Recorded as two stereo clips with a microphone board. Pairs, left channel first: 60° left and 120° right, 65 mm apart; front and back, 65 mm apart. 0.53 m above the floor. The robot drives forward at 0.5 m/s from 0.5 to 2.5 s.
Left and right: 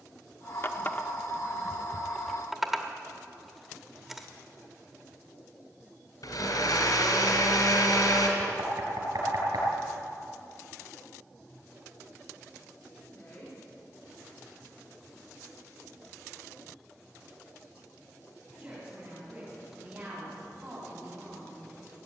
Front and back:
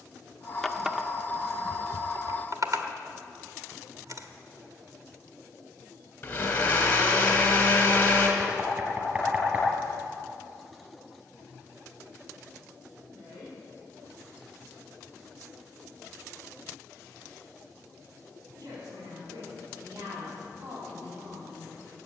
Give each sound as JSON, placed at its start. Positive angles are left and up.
{"t": 0.6, "sound": "a running tap", "azimuth_deg": 85, "distance_m": 0.6}
{"t": 6.2, "sound": "a blender", "azimuth_deg": 65, "distance_m": 2.5}
{"t": 8.4, "sound": "knocking", "azimuth_deg": -115, "distance_m": 3.5}
{"t": 13.1, "sound": "a woman speaking", "azimuth_deg": 105, "distance_m": 6.0}
{"t": 18.6, "sound": "a woman speaking", "azimuth_deg": 180, "distance_m": 5.0}